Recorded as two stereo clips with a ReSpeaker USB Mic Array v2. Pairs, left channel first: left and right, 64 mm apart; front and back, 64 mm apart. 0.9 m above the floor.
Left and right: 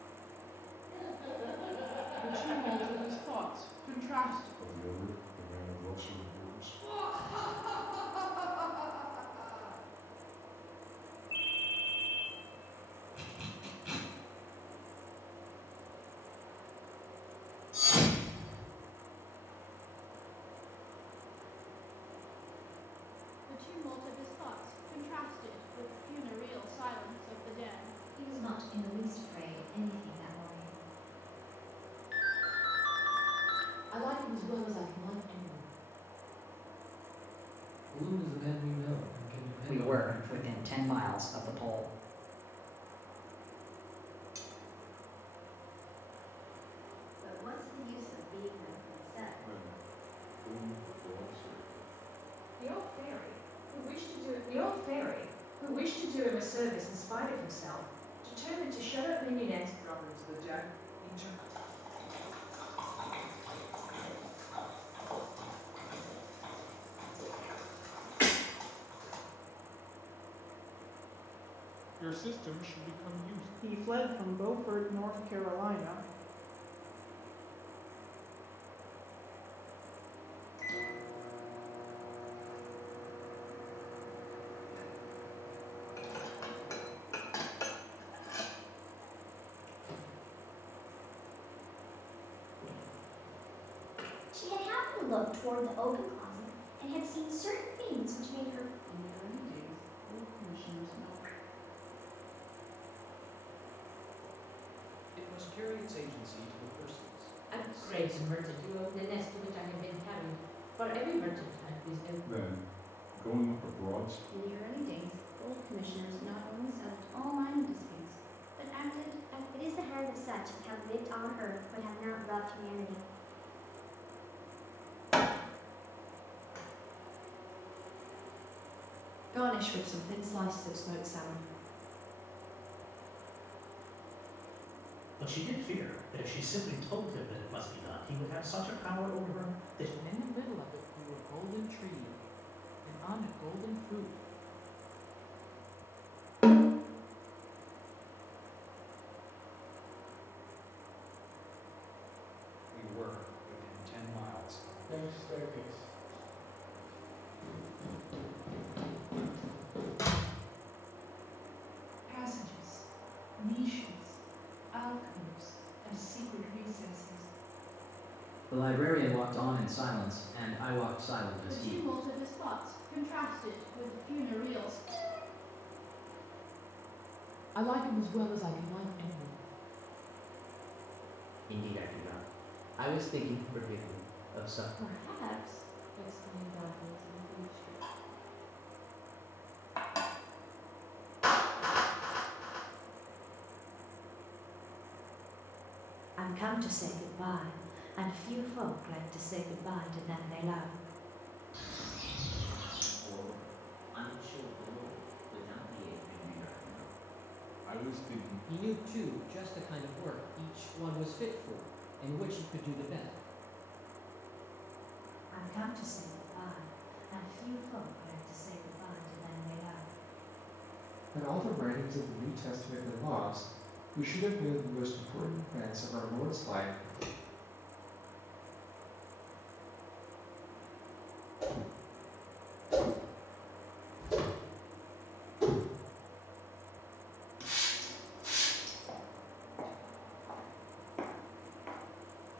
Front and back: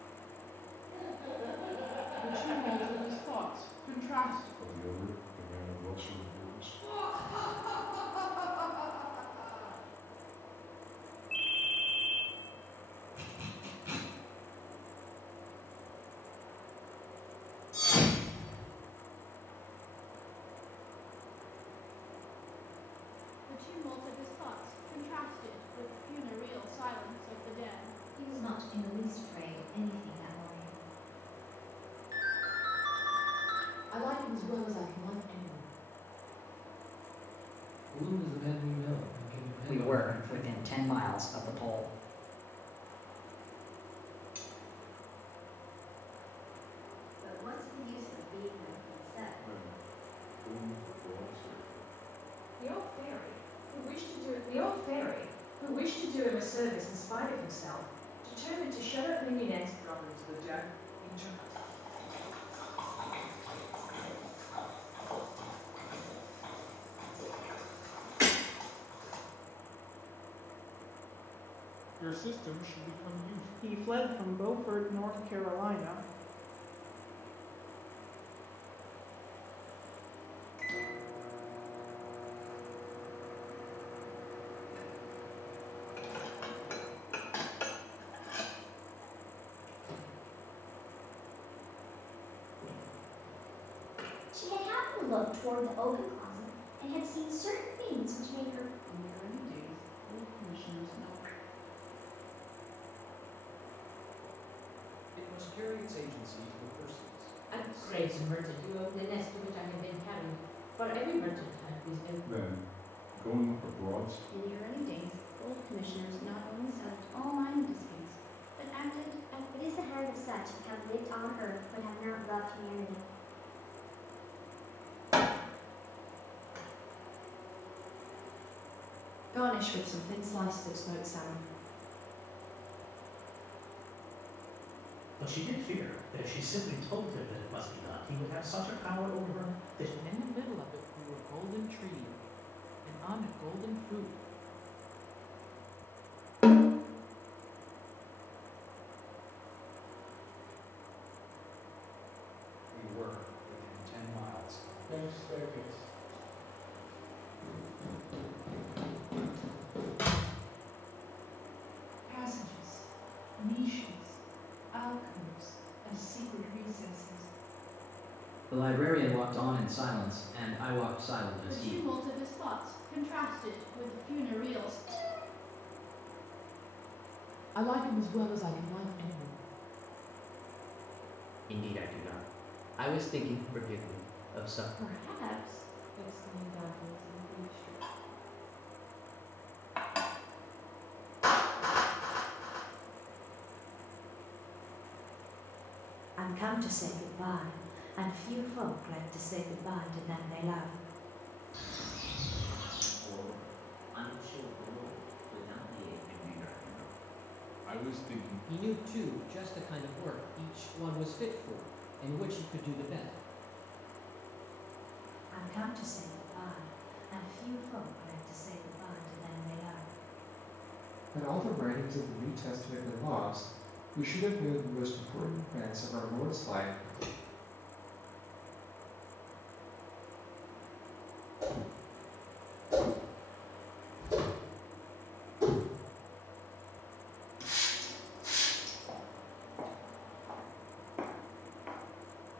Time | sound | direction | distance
0.9 | laughter | straight behind | 2 m
2.2 | a woman speaking | 5° left | 1.5 m
4.6 | a man speaking | 120° left | 1.1 m
6.8 | laughter | 5° left | 1.2 m
11.3 | a ringtone | 80° right | 0.6 m
13.2 | a zipper | 165° right | 1.0 m
17.7 | a thud | 15° right | 2 m
23.5 | a woman speaking | 35° left | 0.6 m
28.2 | a woman speaking | 10° left | 2.5 m
32.1 | a ringtone | 165° right | 0.7 m
33.9 | a woman speaking | 20° left | 2.5 m
37.9 | a man speaking | 10° left | 2.5 m
39.7 | a man speaking | 40° right | 0.8 m
44.4 | cutlery clinking | 125° right | 0.6 m
47.2 | a woman speaking | 150° left | 2 m
49.4 | a man speaking | 5° right | 2 m
52.6 | a man speaking | 30° right | 1.0 m
54.5 | a man speaking | 5° right | 1.9 m
59.8 | a woman speaking | 140° left | 1.7 m
61.4 | a splash | 15° left | 2.5 m
68.2 | breaking glass | 150° left | 2.5 m
72.0 | a woman speaking | straight ahead | 0.7 m
73.6 | a woman speaking | 125° right | 0.6 m
80.6 | a microwave | 75° left | 0.7 m
86.0 | dishes clattering | 50° left | 0.5 m
89.7 | a drawer | 35° left | 0.9 m
94.3 | a woman speaking | 175° left | 2 m
98.9 | a woman speaking | 110° left | 1.4 m
101.2 | dripping | 5° right | 2.5 m
105.2 | a man speaking | 170° right | 1.2 m
107.5 | a woman speaking | straight ahead | 1.8 m
112.2 | a man speaking | 145° left | 1.5 m
114.3 | a woman speaking | 45° right | 0.8 m
119.5 | a woman speaking | 5° right | 1.1 m
125.1 | hammering | 170° left | 0.8 m
126.5 | chopping | 135° left | 1.3 m
129.3 | a woman speaking | 15° right | 1.0 m
135.2 | a man speaking | 160° left | 1.9 m
140.0 | a woman speaking | 125° left | 0.6 m
146.4 | a snare drum | 45° left | 0.6 m
152.7 | a man speaking | 175° right | 0.9 m
154.9 | footsteps | straight behind | 2 m
160.0 | a door slam | 55° left | 0.6 m
162.1 | a woman speaking | straight ahead | 1.6 m
168.5 | a man speaking | 125° left | 0.9 m
171.5 | a woman speaking | 110° left | 1.0 m
174.9 | a cat meowing | 155° right | 0.8 m
177.6 | a woman speaking | 40° left | 0.6 m
181.5 | a man speaking | 80° right | 0.6 m
184.8 | a woman speaking | 60° left | 0.9 m
187.8 | cutlery clinking | 70° left | 0.8 m
191.2 | a clap | 10° left | 2 m
196.2 | a woman speaking | 150° right | 0.7 m
201.5 | a bird | 20° right | 1.5 m
203.0 | a man speaking | 160° left | 2.5 m
206.1 | a man speaking | 90° left | 0.9 m
208.5 | a man speaking | 50° left | 0.6 m
215.3 | a woman speaking | 90° left | 1.4 m
221.1 | a man speaking | 25° left | 1.0 m
226.8 | scissors | 15° left | 1.6 m
231.4 | a whoosh | 175° right | 2.0 m
237.4 | a hiss | 25° left | 1.7 m
238.9 | footsteps | 165° left | 2.5 m